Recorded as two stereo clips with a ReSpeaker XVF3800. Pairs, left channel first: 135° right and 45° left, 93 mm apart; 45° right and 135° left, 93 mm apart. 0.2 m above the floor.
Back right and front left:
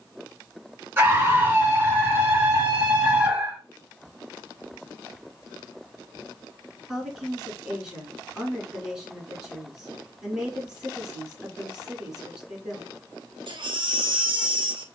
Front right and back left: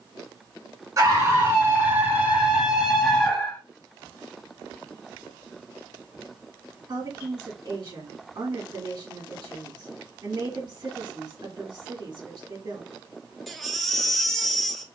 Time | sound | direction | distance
1.0 | a scream | 105° left | 2.5 m
6.9 | a woman speaking | 125° left | 2.5 m
13.5 | a baby crying | 45° left | 0.9 m